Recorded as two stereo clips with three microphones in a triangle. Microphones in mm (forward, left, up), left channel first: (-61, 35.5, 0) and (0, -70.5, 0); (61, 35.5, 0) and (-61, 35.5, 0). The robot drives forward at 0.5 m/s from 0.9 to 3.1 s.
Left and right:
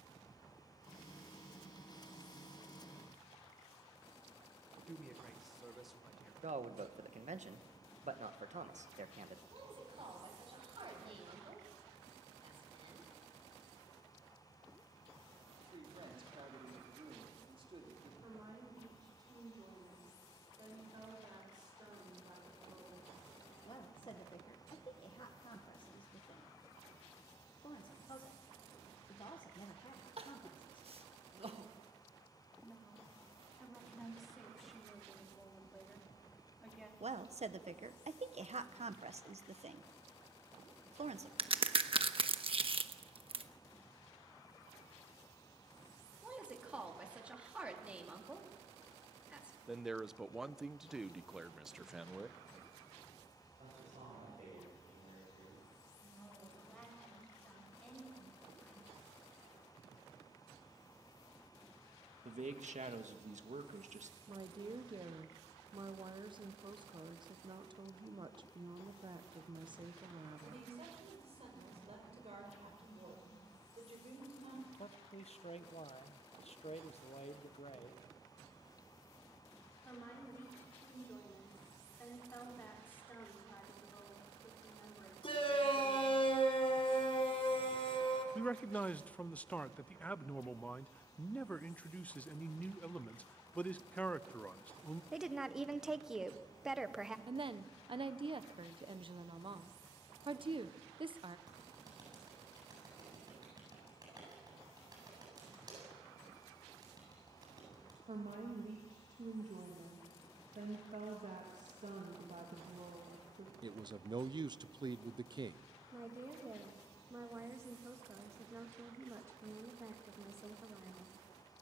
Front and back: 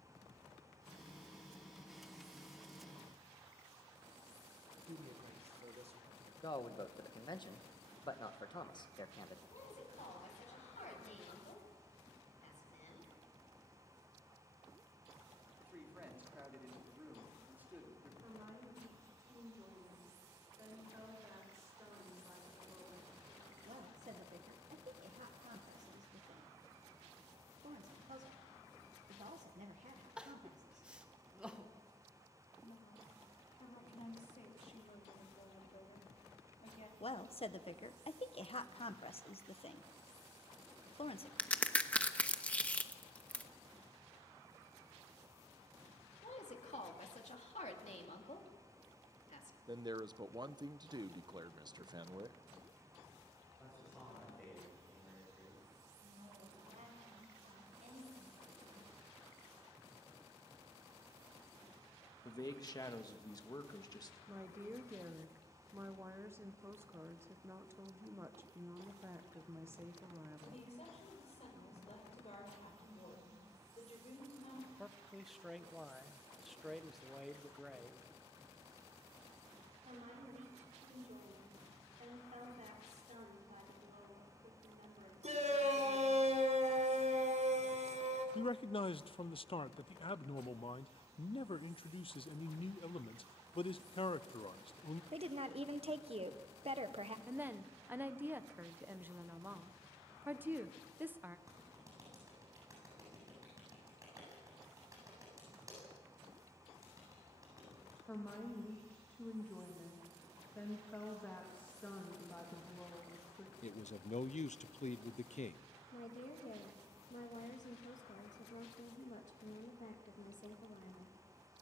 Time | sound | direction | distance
4.9 | a man speaking | 150° right | 1.6 m
6.4 | a man speaking | 50° right | 1.3 m
9.5 | a woman speaking | 15° right | 8 m
15.6 | a woman speaking | 105° right | 3.5 m
18.2 | a woman speaking | 115° right | 7.5 m
23.6 | a woman speaking | 170° left | 1.6 m
30.2 | crying | 100° right | 1.5 m
32.6 | a woman speaking | 30° left | 3.5 m
37.0 | a woman speaking | 35° right | 1.1 m
41.4 | a crack | 75° right | 1.1 m
46.2 | a woman speaking | 20° left | 3 m
49.7 | a man speaking | 145° right | 0.6 m
53.6 | a man speaking | 90° right | 9.5 m
56.0 | a woman speaking | 160° right | 9 m
62.2 | a man speaking | 55° right | 1.6 m
64.3 | a woman speaking | 110° right | 1.3 m
70.4 | a woman speaking | 30° right | 5.5 m
74.8 | a man speaking | 90° left | 1.1 m
79.8 | a woman speaking | 165° right | 5.5 m
85.2 | a shout | 165° left | 5 m
88.3 | a man speaking | 45° left | 0.6 m
95.1 | a woman speaking | 145° right | 1.0 m
97.3 | a woman speaking | 105° right | 0.9 m
101.5 | a clap | 115° right | 8.5 m
108.1 | a woman speaking | 75° right | 2.5 m
113.6 | a man speaking | 10° right | 0.6 m
115.9 | a woman speaking | 5° left | 2.5 m